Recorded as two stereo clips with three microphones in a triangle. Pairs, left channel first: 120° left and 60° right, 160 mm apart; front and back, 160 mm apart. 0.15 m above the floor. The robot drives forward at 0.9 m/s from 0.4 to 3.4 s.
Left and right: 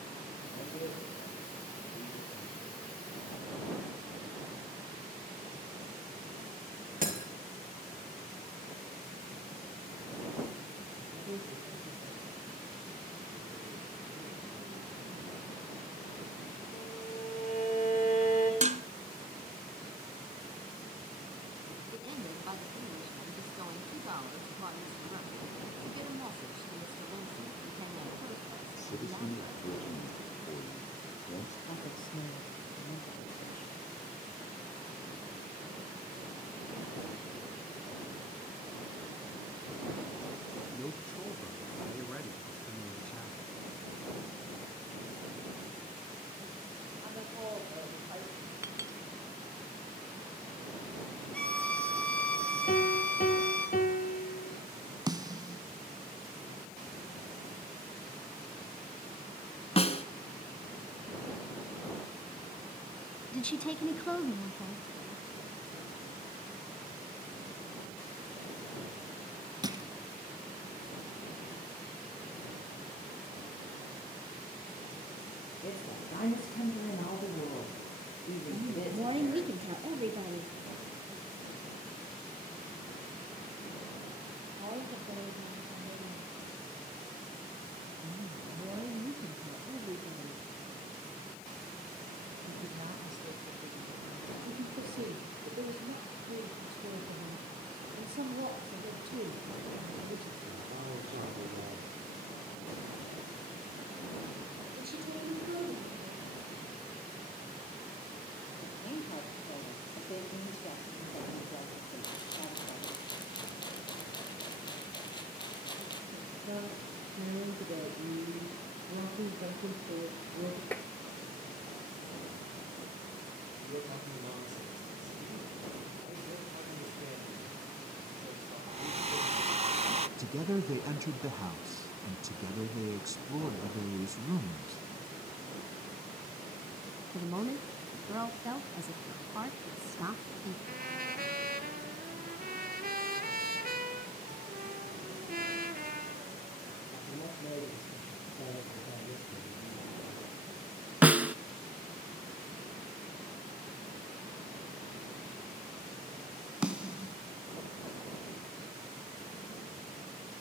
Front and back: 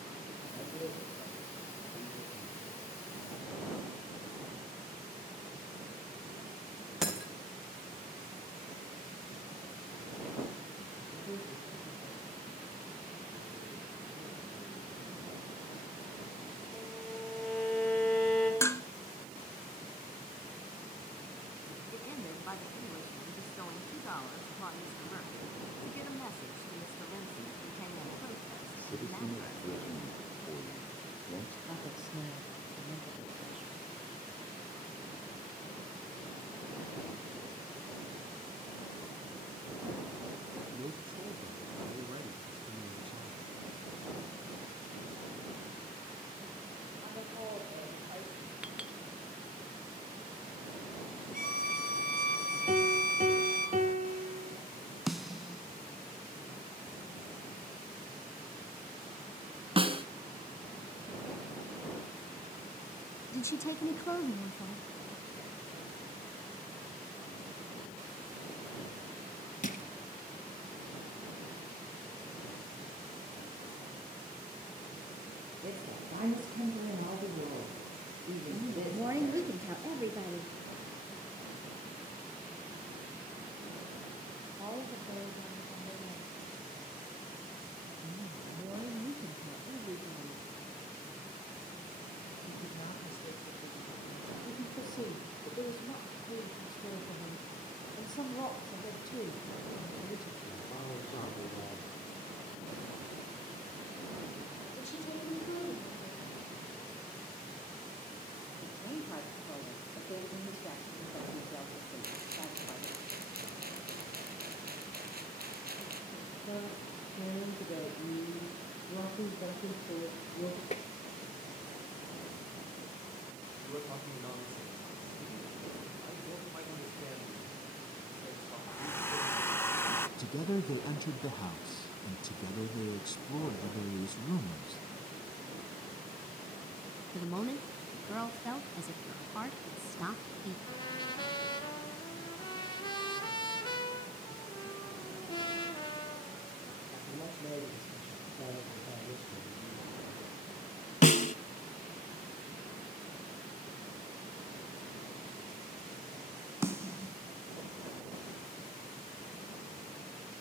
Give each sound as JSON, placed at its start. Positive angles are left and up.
{"t": 0.5, "sound": "a man speaking", "azimuth_deg": 90, "distance_m": 7.0}
{"t": 7.0, "sound": "breaking glass", "azimuth_deg": -95, "distance_m": 6.5}
{"t": 11.0, "sound": "a man speaking", "azimuth_deg": -110, "distance_m": 8.5}
{"t": 16.7, "sound": "a violin", "azimuth_deg": 85, "distance_m": 9.5}
{"t": 18.6, "sound": "dishes clattering", "azimuth_deg": -65, "distance_m": 1.2}
{"t": 21.9, "sound": "a woman speaking", "azimuth_deg": -60, "distance_m": 1.8}
{"t": 28.8, "sound": "a man speaking", "azimuth_deg": 80, "distance_m": 4.0}
{"t": 31.7, "sound": "a woman speaking", "azimuth_deg": 95, "distance_m": 3.0}
{"t": 40.7, "sound": "a man speaking", "azimuth_deg": -160, "distance_m": 1.4}
{"t": 47.0, "sound": "a woman speaking", "azimuth_deg": -125, "distance_m": 7.0}
{"t": 48.6, "sound": "a clink", "azimuth_deg": -105, "distance_m": 0.6}
{"t": 51.3, "sound": "a violin", "azimuth_deg": -160, "distance_m": 4.5}
{"t": 52.7, "sound": "a piano", "azimuth_deg": 145, "distance_m": 1.5}
{"t": 55.1, "sound": "a snare drum", "azimuth_deg": -90, "distance_m": 0.6}
{"t": 59.8, "sound": "a snare drum", "azimuth_deg": 145, "distance_m": 1.8}
{"t": 63.3, "sound": "a woman speaking", "azimuth_deg": 45, "distance_m": 1.1}
{"t": 69.6, "sound": "crushing", "azimuth_deg": 0, "distance_m": 2.5}
{"t": 75.6, "sound": "a woman speaking", "azimuth_deg": 150, "distance_m": 5.5}
{"t": 78.5, "sound": "a woman speaking", "azimuth_deg": -110, "distance_m": 3.0}
{"t": 84.6, "sound": "a woman speaking", "azimuth_deg": -105, "distance_m": 5.5}
{"t": 88.0, "sound": "a woman speaking", "azimuth_deg": -120, "distance_m": 2.0}
{"t": 92.5, "sound": "a woman speaking", "azimuth_deg": -40, "distance_m": 2.5}
{"t": 94.5, "sound": "a woman speaking", "azimuth_deg": -65, "distance_m": 6.0}
{"t": 100.5, "sound": "a man speaking", "azimuth_deg": -55, "distance_m": 7.0}
{"t": 104.7, "sound": "a woman speaking", "azimuth_deg": -55, "distance_m": 7.5}
{"t": 108.6, "sound": "a woman speaking", "azimuth_deg": 75, "distance_m": 5.5}
{"t": 112.0, "sound": "a rattle", "azimuth_deg": 180, "distance_m": 3.0}
{"t": 116.1, "sound": "a woman speaking", "azimuth_deg": -60, "distance_m": 4.0}
{"t": 120.7, "sound": "tapping", "azimuth_deg": 40, "distance_m": 0.8}
{"t": 123.6, "sound": "a man speaking", "azimuth_deg": -100, "distance_m": 9.0}
{"t": 128.7, "sound": "a hair dryer", "azimuth_deg": -65, "distance_m": 0.6}
{"t": 130.2, "sound": "a man speaking", "azimuth_deg": -20, "distance_m": 1.1}
{"t": 137.1, "sound": "a woman speaking", "azimuth_deg": -85, "distance_m": 1.1}
{"t": 140.7, "sound": "a trumpet", "azimuth_deg": -55, "distance_m": 2.5}
{"t": 146.9, "sound": "a man speaking", "azimuth_deg": 95, "distance_m": 4.0}
{"t": 151.0, "sound": "a snare drum", "azimuth_deg": 20, "distance_m": 0.7}
{"t": 156.6, "sound": "a snare drum", "azimuth_deg": -135, "distance_m": 1.8}